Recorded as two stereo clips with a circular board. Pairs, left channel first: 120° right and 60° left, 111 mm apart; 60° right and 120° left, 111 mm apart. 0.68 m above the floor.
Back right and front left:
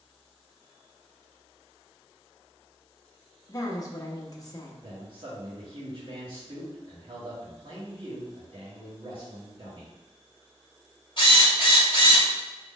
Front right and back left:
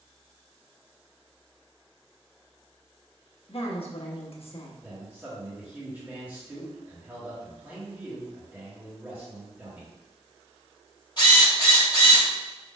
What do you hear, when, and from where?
3.5 s a woman speaking: 70° right, 0.9 m
4.8 s a man speaking: 55° left, 1.6 m
11.2 s a drill: 90° right, 1.5 m